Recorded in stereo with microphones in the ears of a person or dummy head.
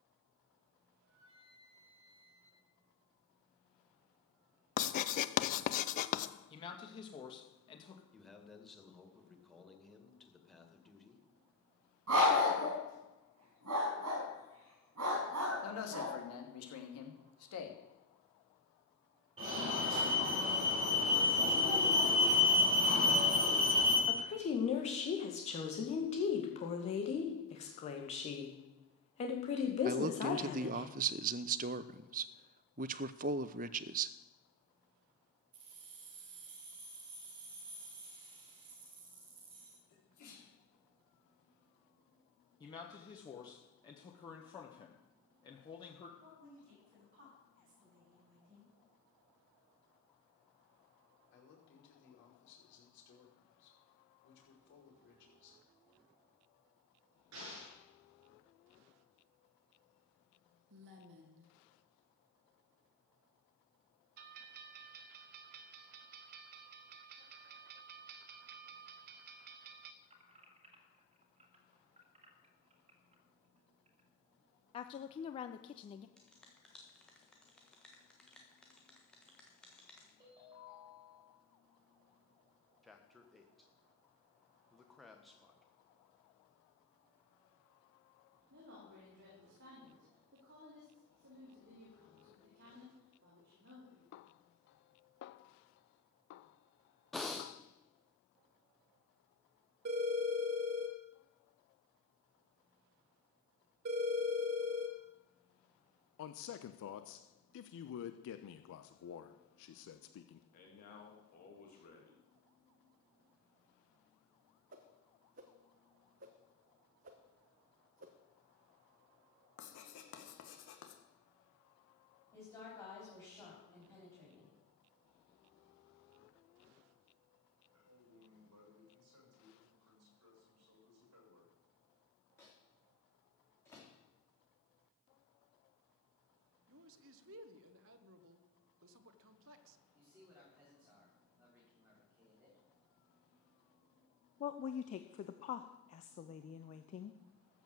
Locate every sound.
1.0 s a flute: 80° right, 7 m
4.8 s writing: 50° left (ahead or behind), 0.7 m
6.5 s a man speaking: 35° left (ahead or behind), 2 m
8.1 s a man speaking: 10° left (ahead or behind), 2 m
12.1 s a dog barking: 80° right, 5.5 m
15.6 s a man speaking: 75° left (ahead or behind), 2.5 m
19.4 s a fire alarm: 35° right (ahead or behind), 8.5 m
24.1 s a woman speaking: 30° left (ahead or behind), 1.9 m
29.9 s a man speaking: 45° right (ahead or behind), 0.6 m
35.5 s keys jangling: 25° right (ahead or behind), 1.2 m
39.9 s a sneeze: 45° left (ahead or behind), 4 m
42.6 s a man speaking: 30° left (ahead or behind), 1.4 m
46.2 s a woman speaking: 40° right (ahead or behind), 8.5 m
51.3 s a man speaking: 75° left (ahead or behind), 5 m
57.3 s an explosion: 75° right (ahead or behind), 6.5 m
60.7 s a woman speaking: 65° right (ahead or behind), 1.6 m
64.2 s a bell: 50° right (ahead or behind), 0.5 m
70.0 s keys jangling: 30° right (ahead or behind), 1.7 m
74.7 s a woman speaking: 30° left (ahead or behind), 0.8 m
76.2 s a finger snap: centre (ahead or behind), 1.4 m
80.2 s a ringtone: 25° right (ahead or behind), 4 m
82.8 s a man speaking: 5° right (ahead or behind), 1.3 m
88.5 s a woman speaking: 55° right (ahead or behind), 3.5 m
94.1 s a snare drum: 70° left (ahead or behind), 0.7 m
97.1 s breathing: 5° right (ahead or behind), 0.6 m
99.8 s a phone ringing: 50° right (ahead or behind), 1.3 m
106.2 s a man speaking: 50° left (ahead or behind), 0.8 m
110.5 s a man speaking: 40° left (ahead or behind), 3 m
114.7 s a whoosh: 40° right (ahead or behind), 1.1 m
119.6 s writing: 55° left (ahead or behind), 1.8 m
122.3 s a woman speaking: 10° left (ahead or behind), 5 m
127.7 s a man speaking: 75° right (ahead or behind), 7.5 m
132.4 s a microwave: 10° left (ahead or behind), 2.5 m
136.7 s a man speaking: 70° right (ahead or behind), 1.2 m
139.9 s a man speaking: 15° right (ahead or behind), 3.5 m
144.4 s a woman speaking: 30° left (ahead or behind), 0.6 m